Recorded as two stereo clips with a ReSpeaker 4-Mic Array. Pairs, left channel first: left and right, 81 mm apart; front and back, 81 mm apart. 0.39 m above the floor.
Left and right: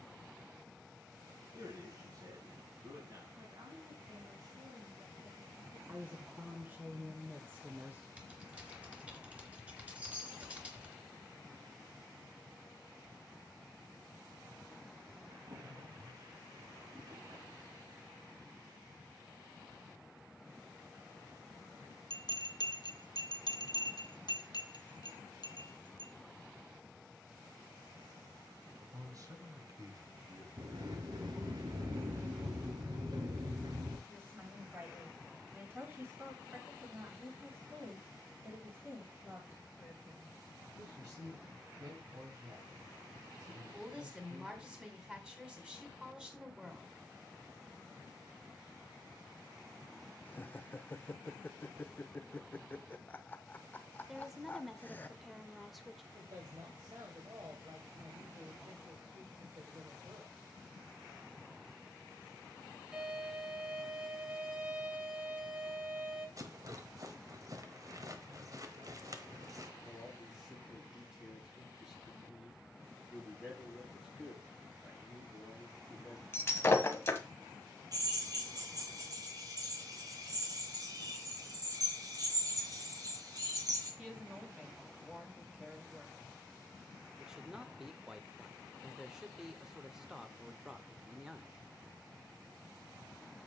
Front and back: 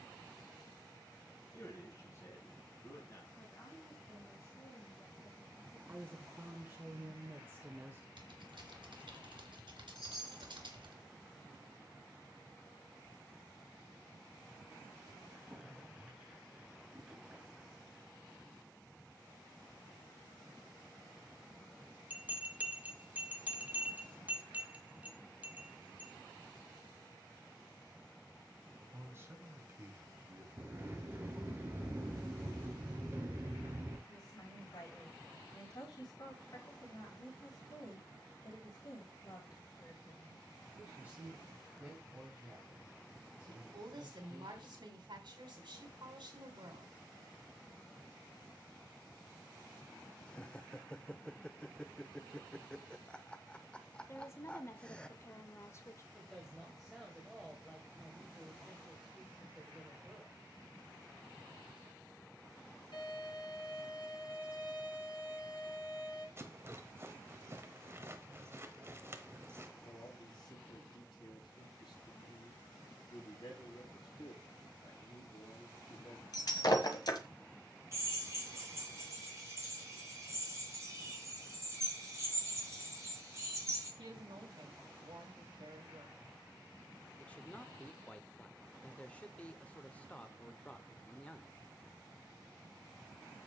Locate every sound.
1.5 s a man speaking: 50° right, 5 m
3.4 s a woman speaking: 55° right, 3.5 m
5.9 s a woman speaking: 135° right, 1.3 m
8.2 s typing on a keyboard: 165° right, 2.5 m
9.9 s a chime: 20° right, 3 m
15.3 s a splash: 100° right, 3 m
22.1 s a bell: 110° left, 1.0 m
28.8 s a man speaking: 125° right, 2 m
30.6 s a sliding door: 115° right, 1.7 m
34.1 s a woman speaking: 30° right, 6.5 m
40.7 s a man speaking: 110° right, 2.5 m
43.5 s a woman speaking: 165° right, 3 m
50.3 s laughter: 60° left, 0.8 m
54.1 s a woman speaking: 5° right, 1.1 m
56.1 s a woman speaking: 95° right, 2 m
62.9 s a violin: 15° right, 5.5 m
66.4 s a rattle: 125° right, 1.1 m
69.8 s a man speaking: 15° right, 4.5 m
76.3 s breaking glass: 30° left, 1.4 m
77.9 s a drill: 125° right, 4 m
84.0 s a woman speaking: 165° right, 2 m
87.2 s a man speaking: 25° right, 1.0 m